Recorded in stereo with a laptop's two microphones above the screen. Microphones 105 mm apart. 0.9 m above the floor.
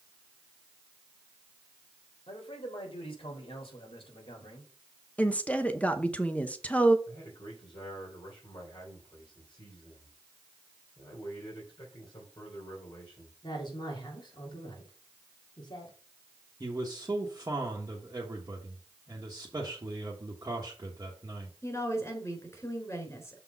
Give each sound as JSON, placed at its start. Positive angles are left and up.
{"t": 2.3, "sound": "a man speaking", "side_deg": 65, "distance_m": 3.5}
{"t": 5.2, "sound": "a woman speaking", "side_deg": 15, "distance_m": 0.6}
{"t": 7.1, "sound": "a man speaking", "side_deg": 55, "distance_m": 3.0}
{"t": 13.4, "sound": "a woman speaking", "side_deg": 50, "distance_m": 3.0}
{"t": 16.6, "sound": "a man speaking", "side_deg": -30, "distance_m": 1.1}
{"t": 21.6, "sound": "a woman speaking", "side_deg": 30, "distance_m": 4.0}